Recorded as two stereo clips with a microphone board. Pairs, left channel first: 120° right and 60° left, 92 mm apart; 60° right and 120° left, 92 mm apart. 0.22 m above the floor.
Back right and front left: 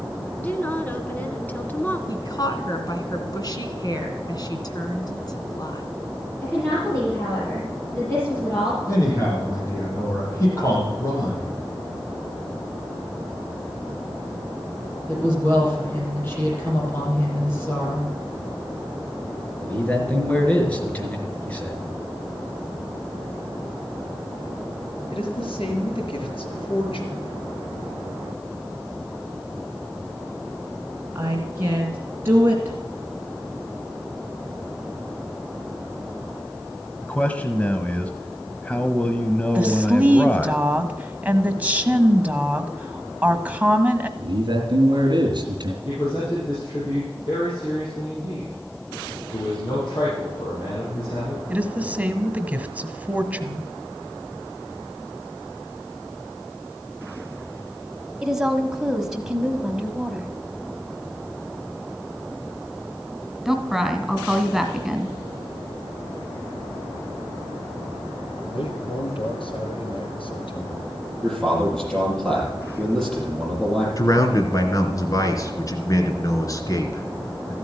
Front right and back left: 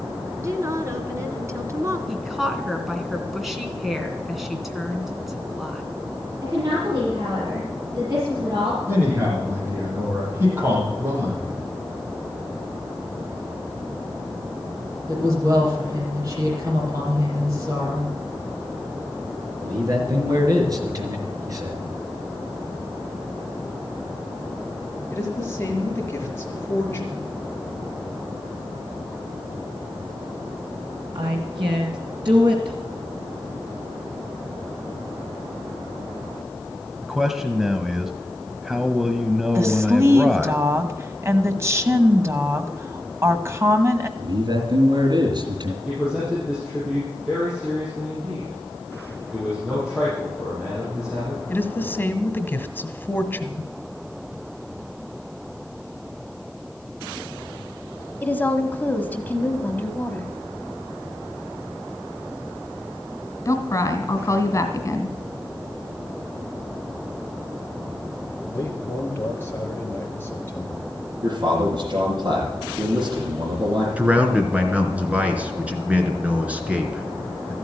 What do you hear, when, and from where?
0.4 s a woman speaking: 170° left, 1.8 m
2.1 s a woman speaking: 150° right, 2.5 m
6.4 s a woman speaking: 175° left, 6 m
8.9 s a man speaking: 175° right, 8.5 m
15.1 s a woman speaking: 170° left, 6.5 m
19.6 s a man speaking: 165° left, 4 m
25.1 s a woman speaking: 125° right, 4.5 m
31.1 s a woman speaking: 120° left, 1.8 m
37.0 s a man speaking: 160° right, 1.0 m
39.5 s a woman speaking: 115° left, 1.1 m
44.2 s a man speaking: 95° left, 4 m
45.9 s a man speaking: 160° right, 5.5 m
51.5 s a woman speaking: 5° right, 1.2 m
58.2 s a woman speaking: 20° right, 1.0 m
63.5 s a woman speaking: 25° right, 1.7 m
68.5 s a man speaking: 125° right, 3.5 m
71.2 s a man speaking: 155° left, 6.5 m
74.0 s a man speaking: 165° right, 2.5 m